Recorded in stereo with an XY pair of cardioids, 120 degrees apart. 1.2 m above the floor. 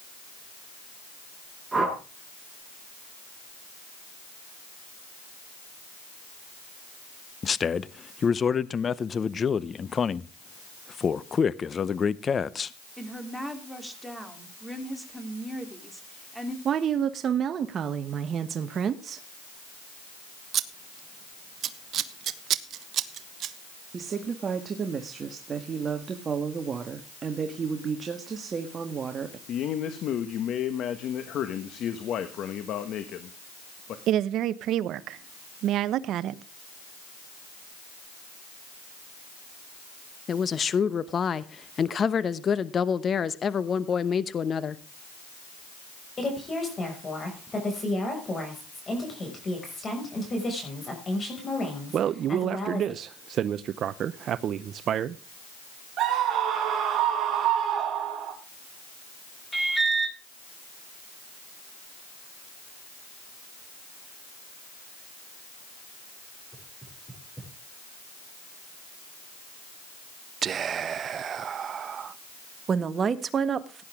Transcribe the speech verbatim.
Instead, he resorted to methods of agility and cunning, for quick as are the great cats. In her mad rush down, grim has come near these, and if... Why do you look so melancholy, my handsome prince? He signified to the mistress that he loved to follow the water, and that he would be just as safe on water. Being in this mood, you may imagine it hurt him to see his wife running about naked. But it is very pretty work. May I look at it? It was a shrewd reply, and covered as good a double dare as ever one boy made to another. It appears, therefore, that the Sierra forests indicate the extent and positions of ancient moraines. Well, you will after this, said Mister Crocker, happily inspired. When the lights went up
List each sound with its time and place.
1.7 s a whoosh: 15° right, 7 m
7.4 s a man speaking: 35° left, 0.7 m
13.0 s a woman speaking: straight ahead, 3.5 m
16.6 s a woman speaking: 45° right, 1.0 m
20.5 s scissors: 60° right, 1.2 m
23.9 s a woman speaking: 40° right, 1.6 m
29.5 s a man speaking: 60° left, 1.5 m
34.1 s a woman speaking: 70° right, 0.9 m
40.3 s a woman speaking: 35° left, 0.9 m
46.2 s a woman speaking: 30° left, 6 m
51.9 s a man speaking: 55° right, 0.6 m
56.0 s a scream: 60° right, 3 m
59.5 s an alarm: straight ahead, 5 m
66.5 s knocking: 5° left, 9 m
70.4 s whispering: 45° right, 0.8 m
72.7 s a woman speaking: 40° right, 1.4 m